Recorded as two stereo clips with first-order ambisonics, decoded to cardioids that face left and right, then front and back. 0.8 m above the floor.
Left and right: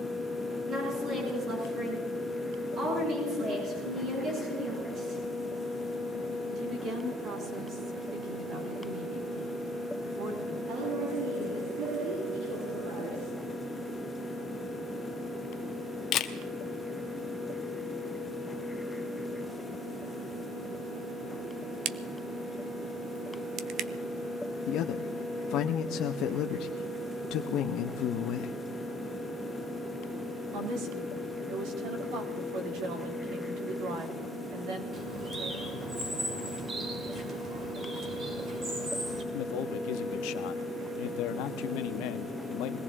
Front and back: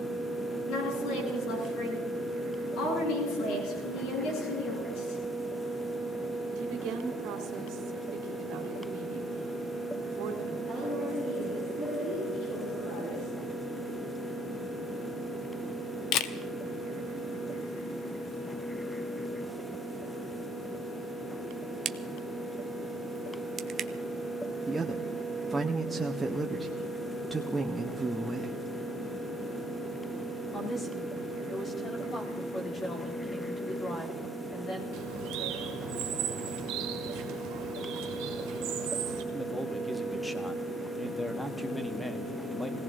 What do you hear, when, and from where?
0.7 s a woman speaking: 35° right, 7.5 m
6.5 s a woman speaking: 155° right, 2.5 m
10.7 s a woman speaking: 85° right, 7.5 m
16.1 s a camera shutter: 40° left, 0.7 m
21.9 s a crack: 125° right, 0.6 m
24.7 s a man speaking: 105° left, 0.6 m
30.5 s a woman speaking: 70° right, 2.5 m
34.9 s a bird: 155° right, 2.5 m
39.3 s a man speaking: 85° left, 1.0 m